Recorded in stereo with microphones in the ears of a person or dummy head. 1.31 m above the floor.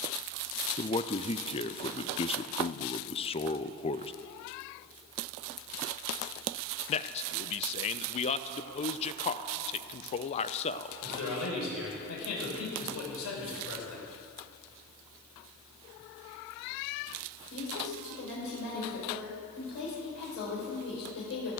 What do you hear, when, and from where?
0.8 s a man speaking: 25° left (ahead or behind), 0.5 m
6.9 s a man speaking: 30° left (ahead or behind), 0.6 m
11.0 s a man speaking: 85° left, 6 m
17.5 s a woman speaking: 65° left (ahead or behind), 4 m